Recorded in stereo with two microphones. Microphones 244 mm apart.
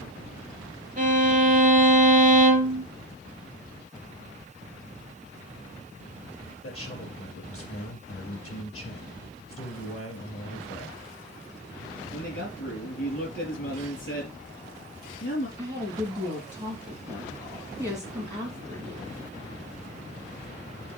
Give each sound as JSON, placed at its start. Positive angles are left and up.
{"t": 1.0, "sound": "a violin", "side_deg": -30, "distance_m": 1.1}
{"t": 6.6, "sound": "a man speaking", "side_deg": 60, "distance_m": 4.0}
{"t": 12.1, "sound": "a man speaking", "side_deg": 50, "distance_m": 4.5}
{"t": 15.6, "sound": "a woman speaking", "side_deg": -15, "distance_m": 2.0}